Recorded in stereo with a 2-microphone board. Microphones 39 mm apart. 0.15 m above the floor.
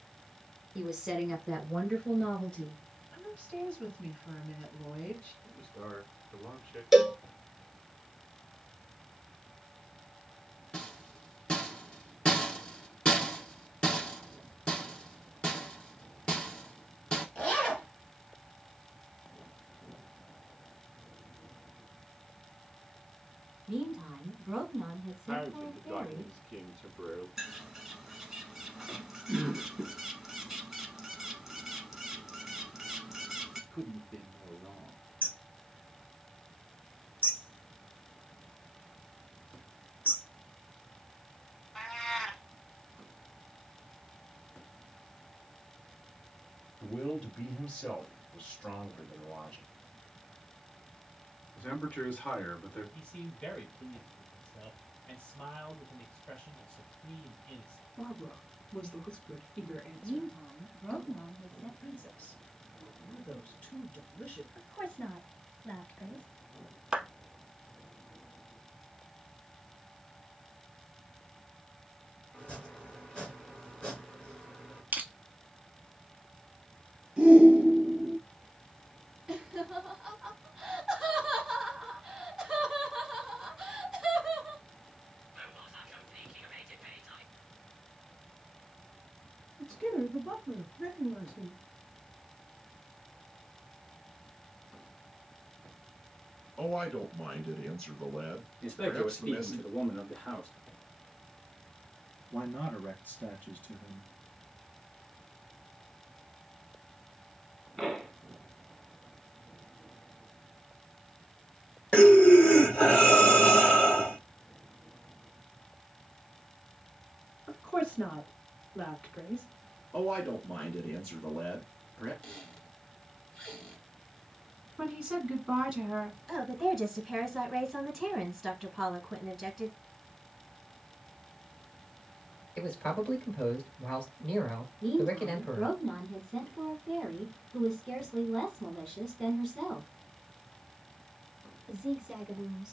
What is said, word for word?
He was setting up that wonderful novelty. Come upstairs with me for a minute, Lloyd. It was dark. Come on, chicken. Meantime, Grognon had sent for a fairy. King temporarily. Couldn't have been more wrong. The will to be himself was stronger than logic. The temperature is higher, but there... He seemed very pleased with himself and smiled with an expression of supreme innocence. Barbara was the whispered, eager answer. Meantime, Grognon had sent Princess. Are those two delicious? Of course not, laughed Grace. Skinner, the butler, recognized him. Oh, I don't mind it, answered the lad. The inspector was speaking to the woman of the house. Why not erect statues to him? Of course not, laughed Grace. Oh, I don't mind it, answered the lad. Perhaps. When he said goodbye to her... Oh, but they're just a parasite race on the Terrans, Doctor Paula Quinton objected. It was probably composed whilst Nero, Meantime, the wicked emperor... Grognon had sent for a fairy who was scarcely less malicious than herself. Zigzagaloons.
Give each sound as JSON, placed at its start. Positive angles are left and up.
{"t": 0.8, "sound": "a woman speaking", "side_deg": -20, "distance_m": 1.1}
{"t": 3.1, "sound": "a woman speaking", "side_deg": 30, "distance_m": 1.9}
{"t": 5.4, "sound": "a man speaking", "side_deg": 25, "distance_m": 1.6}
{"t": 6.9, "sound": "a cowbell", "side_deg": -10, "distance_m": 0.7}
{"t": 10.7, "sound": "a rattle", "side_deg": 30, "distance_m": 1.3}
{"t": 17.4, "sound": "a zipper", "side_deg": 35, "distance_m": 1.7}
{"t": 23.7, "sound": "a woman speaking", "side_deg": -15, "distance_m": 1.1}
{"t": 25.3, "sound": "a man speaking", "side_deg": 5, "distance_m": 1.6}
{"t": 27.4, "sound": "a bird", "side_deg": -10, "distance_m": 1.0}
{"t": 33.7, "sound": "a man speaking", "side_deg": 20, "distance_m": 1.2}
{"t": 35.2, "sound": "hammering", "side_deg": 55, "distance_m": 1.4}
{"t": 41.8, "sound": "a cat meowing", "side_deg": 10, "distance_m": 0.7}
{"t": 46.8, "sound": "a man speaking", "side_deg": 30, "distance_m": 2.0}
{"t": 51.5, "sound": "a man speaking", "side_deg": 50, "distance_m": 1.8}
{"t": 52.9, "sound": "a man speaking", "side_deg": 35, "distance_m": 2.5}
{"t": 58.0, "sound": "a woman speaking", "side_deg": 20, "distance_m": 1.2}
{"t": 60.0, "sound": "a woman speaking", "side_deg": 20, "distance_m": 1.1}
{"t": 61.8, "sound": "a woman speaking", "side_deg": 45, "distance_m": 2.0}
{"t": 64.5, "sound": "a woman speaking", "side_deg": 45, "distance_m": 2.0}
{"t": 66.9, "sound": "a clap", "side_deg": -20, "distance_m": 0.8}
{"t": 72.3, "sound": "chopping", "side_deg": 30, "distance_m": 1.5}
{"t": 74.9, "sound": "crushing", "side_deg": -55, "distance_m": 0.6}
{"t": 77.2, "sound": "a shout", "side_deg": -35, "distance_m": 1.5}
{"t": 79.3, "sound": "laughter", "side_deg": 0, "distance_m": 1.1}
{"t": 85.3, "sound": "whispering", "side_deg": 5, "distance_m": 1.4}
{"t": 89.6, "sound": "a man speaking", "side_deg": 15, "distance_m": 1.6}
{"t": 96.6, "sound": "a man speaking", "side_deg": 10, "distance_m": 1.5}
{"t": 98.6, "sound": "a man speaking", "side_deg": 20, "distance_m": 1.6}
{"t": 102.3, "sound": "a man speaking", "side_deg": 55, "distance_m": 1.8}
{"t": 107.8, "sound": "a pop", "side_deg": 15, "distance_m": 0.9}
{"t": 111.9, "sound": "breathing", "side_deg": 40, "distance_m": 1.2}
{"t": 117.5, "sound": "a woman speaking", "side_deg": 30, "distance_m": 1.6}
{"t": 119.9, "sound": "a man speaking", "side_deg": 35, "distance_m": 1.7}
{"t": 122.2, "sound": "a squeak", "side_deg": 35, "distance_m": 1.5}
{"t": 124.8, "sound": "a woman speaking", "side_deg": -25, "distance_m": 1.7}
{"t": 126.3, "sound": "a woman speaking", "side_deg": 0, "distance_m": 1.3}
{"t": 132.6, "sound": "a man speaking", "side_deg": 35, "distance_m": 2.0}
{"t": 134.8, "sound": "a woman speaking", "side_deg": 10, "distance_m": 1.3}
{"t": 141.7, "sound": "a woman speaking", "side_deg": -20, "distance_m": 1.3}